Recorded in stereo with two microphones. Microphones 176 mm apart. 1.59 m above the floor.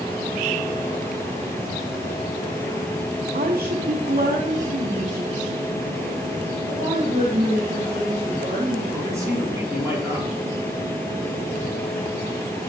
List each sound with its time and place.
3.3 s a woman speaking: 60° right (ahead or behind), 0.8 m; by 8.8 s 40° right (ahead or behind), 3.5 m
8.9 s a man speaking: 20° right (ahead or behind), 5.5 m